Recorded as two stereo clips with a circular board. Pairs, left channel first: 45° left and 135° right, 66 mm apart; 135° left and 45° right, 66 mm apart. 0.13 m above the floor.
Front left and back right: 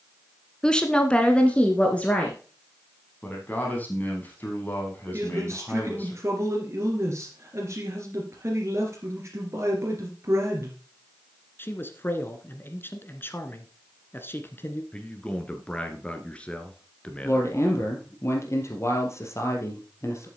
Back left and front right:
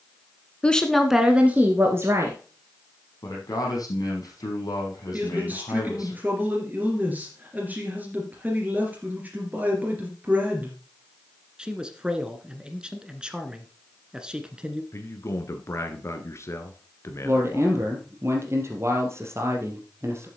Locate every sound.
0.6 s a woman speaking: 100° left, 1.1 m; by 2.4 s 20° right, 1.6 m
3.2 s a man speaking: 110° left, 4 m
5.1 s a man speaking: 100° right, 2 m
11.6 s a man speaking: 20° left, 1.3 m
14.9 s a man speaking: 110° left, 1.5 m
17.2 s a man speaking: straight ahead, 2.5 m